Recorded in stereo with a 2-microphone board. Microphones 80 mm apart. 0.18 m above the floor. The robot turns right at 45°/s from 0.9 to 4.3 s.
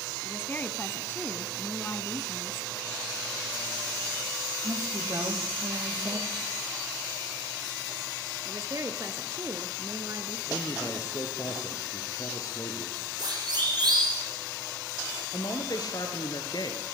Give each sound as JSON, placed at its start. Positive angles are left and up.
{"t": 0.2, "sound": "a woman speaking", "azimuth_deg": 45, "distance_m": 1.4}
{"t": 4.6, "sound": "a woman speaking", "side_deg": -60, "distance_m": 8.5}
{"t": 8.4, "sound": "a woman speaking", "side_deg": -35, "distance_m": 3.0}
{"t": 10.5, "sound": "a man speaking", "side_deg": 45, "distance_m": 3.5}
{"t": 13.2, "sound": "a siren", "side_deg": -60, "distance_m": 8.5}
{"t": 15.3, "sound": "a man speaking", "side_deg": 55, "distance_m": 4.0}